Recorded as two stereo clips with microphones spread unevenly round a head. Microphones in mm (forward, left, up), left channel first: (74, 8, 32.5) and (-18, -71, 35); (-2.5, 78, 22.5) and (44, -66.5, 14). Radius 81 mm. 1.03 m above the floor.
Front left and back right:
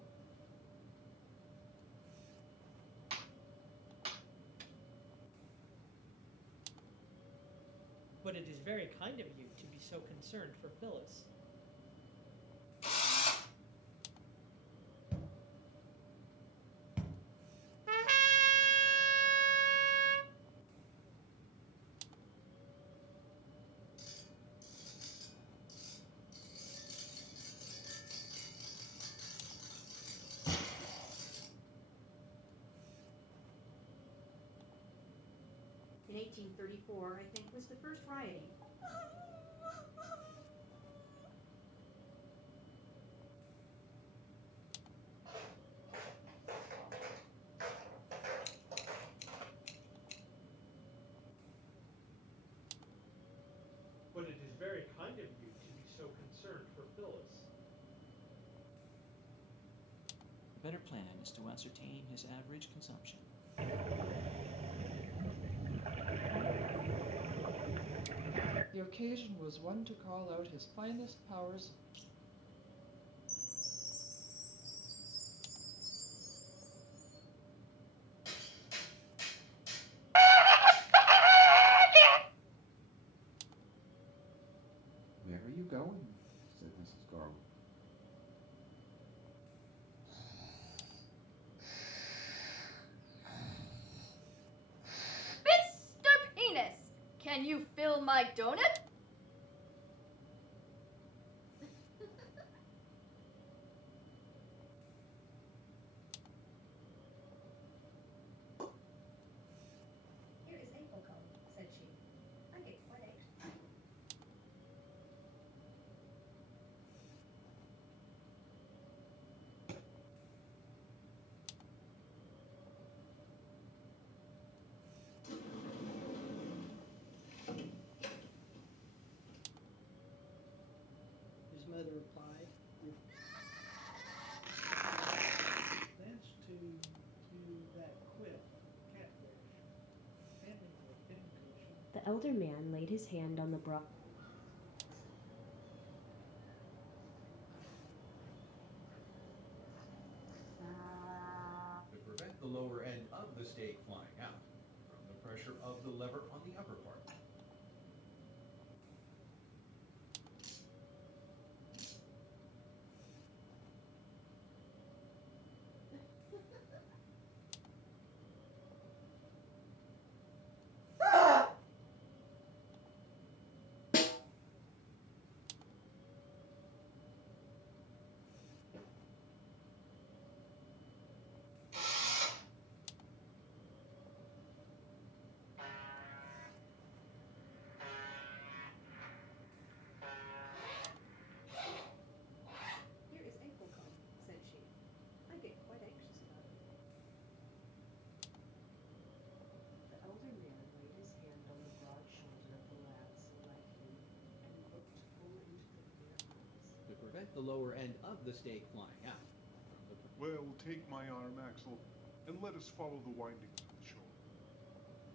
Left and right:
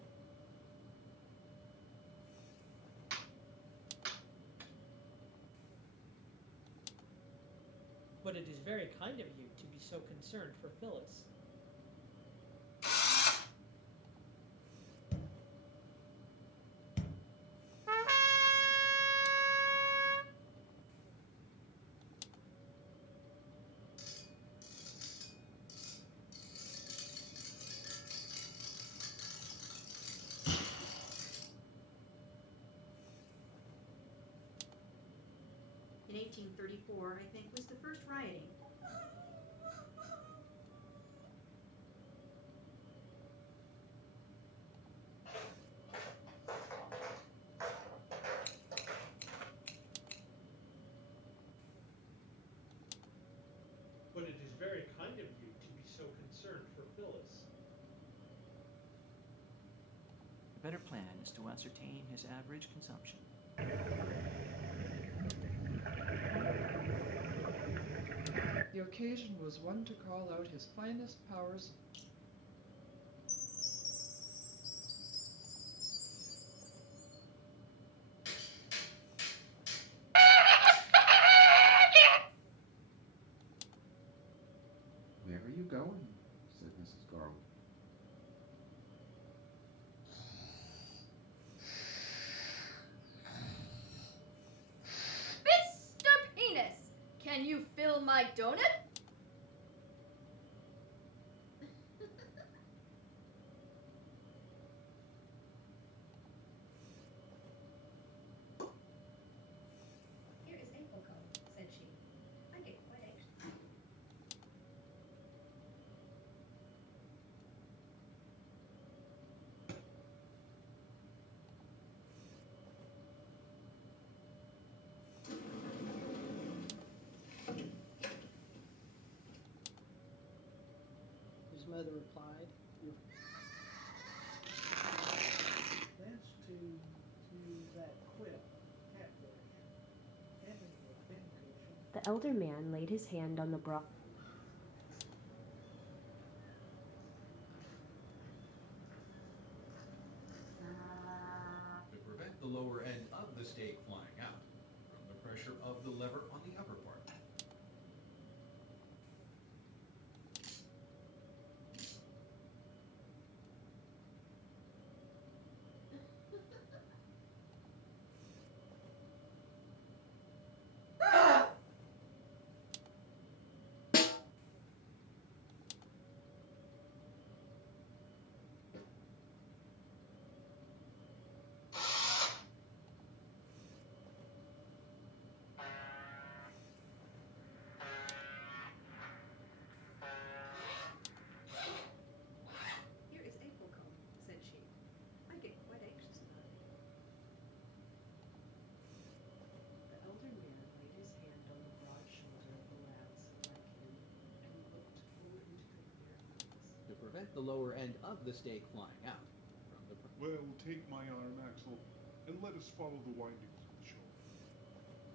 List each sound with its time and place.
3.1 s a clap: 100° right, 4.5 m
4.6 s a microwave: 150° right, 1.2 m
8.2 s a woman speaking: 125° right, 1.7 m
12.8 s a drill: 90° left, 2 m
15.1 s a thud: 140° left, 1.2 m
17.9 s a trumpet: 145° right, 0.9 m
24.0 s a clink: 105° left, 4 m
30.5 s a gunshot: 110° left, 7.5 m
36.1 s a woman speaking: 115° left, 3.5 m
38.6 s crying: 50° right, 3.5 m
45.2 s footsteps: 155° left, 4 m; by 49.5 s 90° right, 3.5 m
48.5 s scissors: 30° left, 1.5 m
54.1 s a woman speaking: 140° left, 4.5 m
60.6 s a man speaking: 5° left, 1.4 m
63.6 s breathing: 100° right, 0.8 m
68.7 s a woman speaking: 100° right, 2 m
71.9 s dripping: 115° left, 7 m
73.3 s a chime: 115° left, 6.5 m
78.2 s hammering: 115° left, 6 m
80.2 s a scream: 70° right, 1.4 m
85.2 s a man speaking: 105° right, 1.7 m
90.0 s snoring: 150° left, 4 m
95.5 s a shout: 55° right, 3 m
101.6 s a giggle: 135° left, 2.5 m
108.6 s a pop: 140° left, 6 m
110.5 s a woman speaking: 150° left, 7.5 m
113.3 s a microwave: 125° left, 6.5 m
119.7 s a thud: 110° right, 3 m
125.2 s a sliding door: 75° left, 1.8 m
131.5 s a man speaking: 50° left, 1.7 m
133.1 s crying: 55° right, 3.5 m
134.4 s tearing paper: 75° right, 0.9 m
136.0 s a man speaking: 140° right, 2.5 m
141.9 s a woman speaking: 25° left, 0.9 m
143.9 s footsteps: 155° left, 6 m; by 151.6 s 95° left, 3.5 m
150.6 s frying: 75° right, 2 m
151.9 s a man speaking: 145° left, 4.5 m
157.1 s tapping: 155° left, 8 m
160.4 s dripping: 80° right, 4.5 m
165.9 s a giggle: 115° left, 5.5 m
171.0 s a scream: 75° right, 1.3 m
173.9 s a snare drum: 75° left, 1.2 m
178.7 s a snare drum: 140° left, 6.5 m
181.7 s a drill: 175° left, 4.5 m
185.6 s a buzzer: 170° left, 4 m
190.4 s a zipper: 125° left, 4 m
193.1 s a woman speaking: 115° left, 3 m
199.9 s a woman speaking: 150° left, 6 m
206.9 s a man speaking: 55° left, 1.0 m
210.2 s a man speaking: 40° right, 2 m